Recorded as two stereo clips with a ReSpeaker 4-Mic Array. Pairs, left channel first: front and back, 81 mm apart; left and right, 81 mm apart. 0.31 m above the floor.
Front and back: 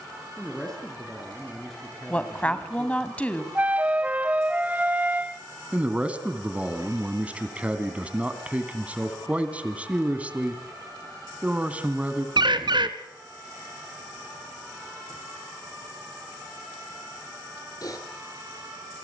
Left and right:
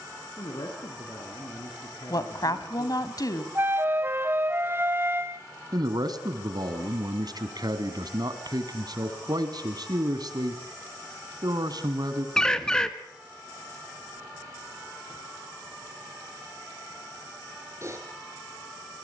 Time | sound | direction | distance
0.4 | a man speaking | 85° left | 4.5 m
2.1 | a woman speaking | 70° left | 1.9 m
3.5 | a flute | 125° right | 1.1 m
5.7 | a man speaking | 110° right | 2.5 m
12.4 | a bird | 170° left | 1.3 m
17.8 | typing on a keyboard | 40° right | 3 m